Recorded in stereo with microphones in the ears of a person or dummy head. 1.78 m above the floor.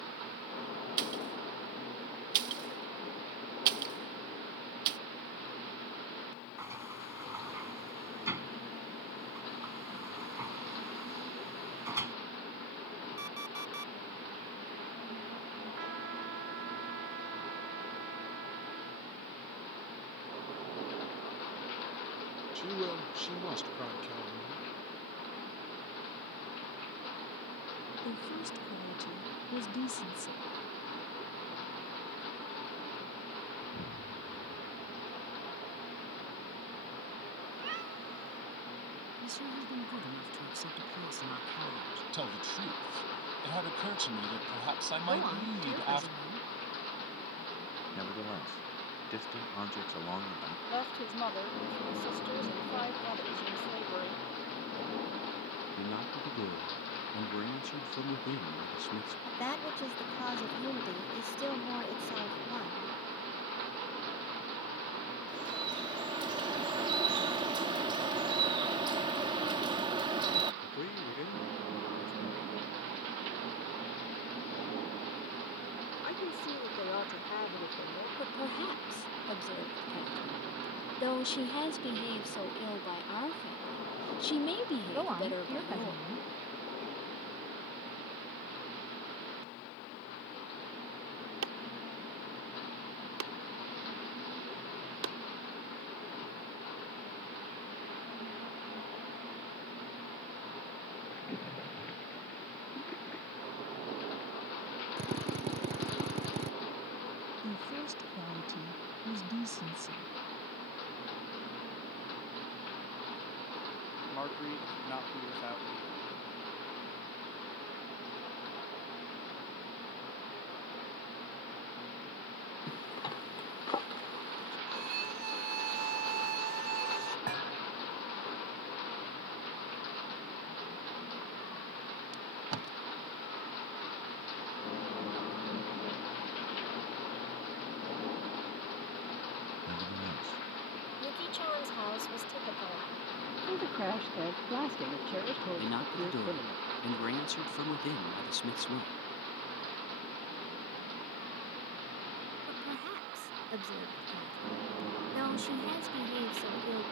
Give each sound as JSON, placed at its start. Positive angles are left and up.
{"t": 1.0, "sound": "a pop", "side_deg": -45}
{"t": 6.6, "sound": "a sliding door", "side_deg": -10}
{"t": 13.2, "sound": "an alarm clock", "side_deg": -10}
{"t": 15.8, "sound": "a trumpet", "side_deg": -60}
{"t": 22.6, "sound": "a man speaking", "side_deg": 0}
{"t": 28.0, "sound": "a woman speaking", "side_deg": 70}
{"t": 33.6, "sound": "an explosion", "side_deg": 35}
{"t": 37.5, "sound": "a cat meowing", "side_deg": -60}
{"t": 39.2, "sound": "a woman speaking", "side_deg": -80}
{"t": 42.1, "sound": "a man speaking", "side_deg": -20}
{"t": 45.1, "sound": "a woman speaking", "side_deg": -70}
{"t": 48.0, "sound": "a man speaking", "side_deg": 10}
{"t": 50.7, "sound": "a woman speaking", "side_deg": 20}
{"t": 55.8, "sound": "a man speaking", "side_deg": 65}
{"t": 59.2, "sound": "a woman speaking", "side_deg": 10}
{"t": 65.3, "sound": "dripping", "side_deg": -20}
{"t": 70.6, "sound": "a man speaking", "side_deg": 45}
{"t": 76.0, "sound": "a woman speaking", "side_deg": 45}
{"t": 78.2, "sound": "a woman speaking", "side_deg": 30}
{"t": 84.9, "sound": "a woman speaking", "side_deg": -5}
{"t": 91.4, "sound": "chopping", "side_deg": -70}
{"t": 101.1, "sound": "a splash", "side_deg": 5}
{"t": 105.0, "sound": "a drill", "side_deg": -30}
{"t": 107.4, "sound": "a woman speaking", "side_deg": -10}
{"t": 114.1, "sound": "a man speaking", "side_deg": 15}
{"t": 122.7, "sound": "a zipper", "side_deg": 20}
{"t": 124.7, "sound": "a violin", "side_deg": -40}
{"t": 127.3, "sound": "a thud", "side_deg": -40}
{"t": 132.1, "sound": "tape being pulled", "side_deg": -55}
{"t": 139.7, "sound": "a man speaking", "side_deg": -55}
{"t": 141.0, "sound": "a woman speaking", "side_deg": 20}
{"t": 143.4, "sound": "a man speaking", "side_deg": -5}
{"t": 145.6, "sound": "a man speaking", "side_deg": 50}
{"t": 152.5, "sound": "a woman speaking", "side_deg": -60}